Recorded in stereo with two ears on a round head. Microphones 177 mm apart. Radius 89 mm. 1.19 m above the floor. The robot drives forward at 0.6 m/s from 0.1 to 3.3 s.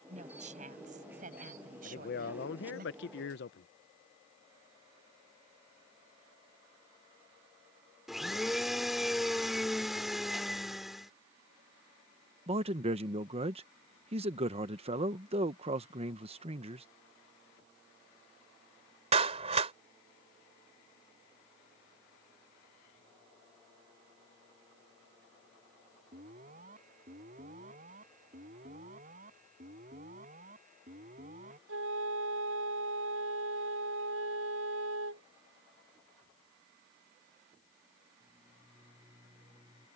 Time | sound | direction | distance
0.1 | a woman speaking | 35° right (ahead or behind) | ?
1.9 | a man speaking | 45° left (ahead or behind) | ?
8.1 | a blender | centre (ahead or behind) | ?
12.5 | a man speaking | 30° right (ahead or behind) | ?
19.1 | a clap | 30° right (ahead or behind) | ?
26.1 | an alarm | 40° right (ahead or behind) | ?
31.7 | a flute | 70° right (ahead or behind) | ?
38.2 | a microwave | 20° right (ahead or behind) | ?